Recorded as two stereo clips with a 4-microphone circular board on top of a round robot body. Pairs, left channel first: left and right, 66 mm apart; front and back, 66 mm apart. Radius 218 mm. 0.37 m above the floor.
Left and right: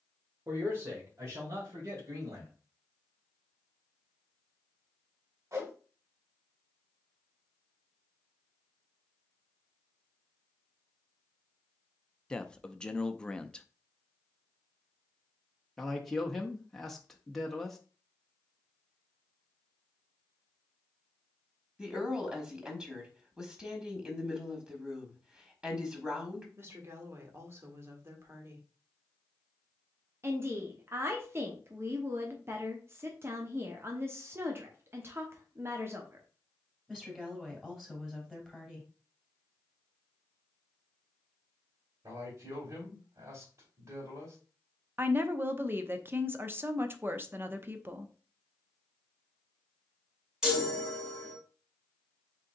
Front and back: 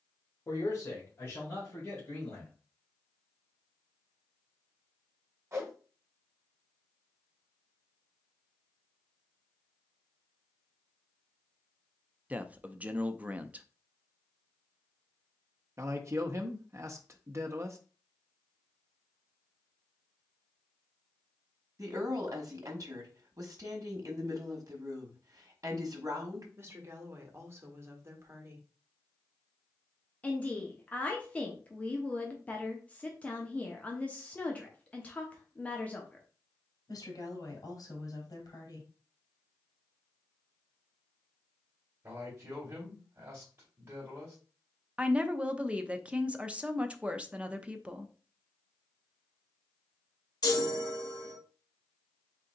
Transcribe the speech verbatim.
For your sake, I shall not forget Greenland. Death of General Grant. Shall I kill him? Asked Daedalus. The Earl, as he entered, was standing in the middle of the room, and his round Mister Galloway also was of their party. Indeed, I think we would better sit down here on this snowdrift and talk matters over. Mister Galloway also was of their party. Shall I kill him? Asked Daedalus. I never will believe that kings are so much worse than other people.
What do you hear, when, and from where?
0.5 s a man speaking: 40° right, 1.5 m; by 2.5 s 75° right, 3 m
5.5 s a whoosh: 130° right, 2.5 m
12.3 s a man speaking: 145° left, 0.8 m
15.8 s a man speaking: 175° left, 1.0 m
21.8 s a woman speaking: 165° right, 1.6 m
26.6 s a woman speaking: 135° right, 1.8 m
30.2 s a woman speaking: 60° right, 1.3 m
36.9 s a woman speaking: 10° right, 2.5 m
42.0 s a man speaking: 125° right, 2.5 m
45.0 s a woman speaking: 120° right, 0.9 m
50.4 s a chime: 10° right, 2.0 m